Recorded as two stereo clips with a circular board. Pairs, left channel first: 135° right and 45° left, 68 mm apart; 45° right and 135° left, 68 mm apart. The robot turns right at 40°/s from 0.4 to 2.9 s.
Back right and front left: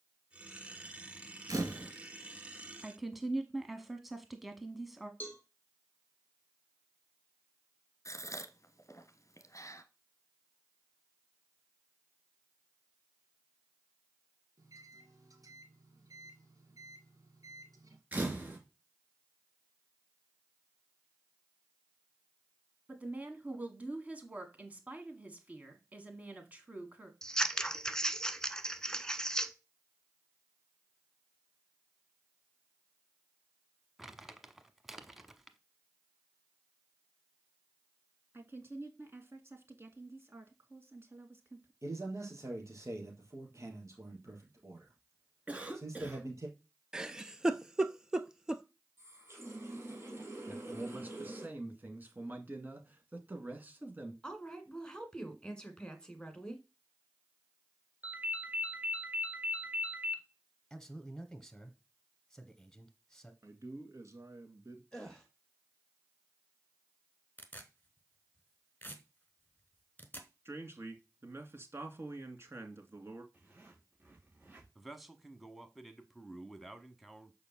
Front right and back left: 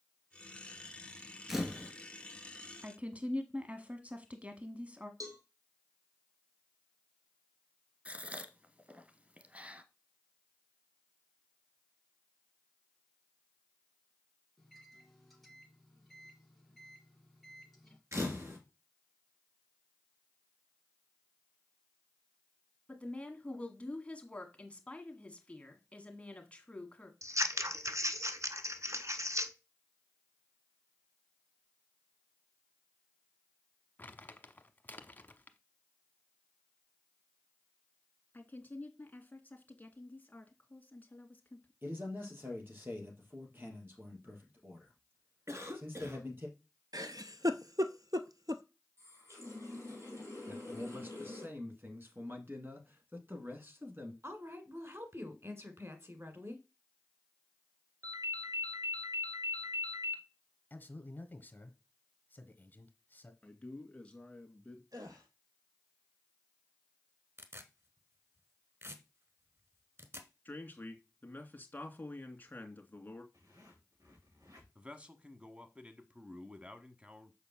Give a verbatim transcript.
I continued my efforts after getting these art. But the man who will do his work in spite of his fear is a man of true courage. I continued my efforts after getting these articles until I was complete. It is unnecessary to say that the four cannons were in perfect order, since they had been taken. Almost the same things for my dinner that the rest of them. All right, we'll help you, answered Patsy readily. Absolutely nothing, sir, said the agent. Sub- I do as I am bid. Ugh. Strangely, the Mephistophelian trend of the lower... A vessel can go up and into Peru without encountering...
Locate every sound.
1.5 s a camera shutter: 50° left, 1.6 m; by 1.9 s 65° left, 1.6 m
2.8 s a woman speaking: 130° left, 1.0 m
5.2 s a cowbell: 160° left, 3 m
8.1 s a gasp: 160° right, 0.9 m
14.6 s a microwave: 45° left, 2.5 m
18.1 s a camera shutter: 105° left, 3 m
22.9 s a woman speaking: 5° left, 1.7 m
27.2 s scissors: 150° left, 0.8 m
34.0 s crumpling: 40° right, 0.8 m
38.3 s a woman speaking: 10° left, 2 m
41.8 s a man speaking: 80° left, 3.5 m
45.5 s a cough: 110° left, 2.5 m
46.9 s a giggle: 125° left, 0.7 m
49.0 s a running tap: 95° left, 3.5 m
50.5 s a man speaking: 95° left, 1.9 m
54.2 s a woman speaking: 155° left, 1.7 m
58.0 s a ringtone: 110° left, 1.4 m
60.7 s a man speaking: 60° right, 1.5 m
63.4 s a man speaking: 25° left, 2 m
64.9 s a gasp: 145° left, 2.5 m
67.4 s tearing paper: 170° left, 1.3 m
70.5 s a man speaking: 10° left, 2 m
73.3 s a zipper: 110° left, 5.5 m
74.8 s a man speaking: 135° left, 1.1 m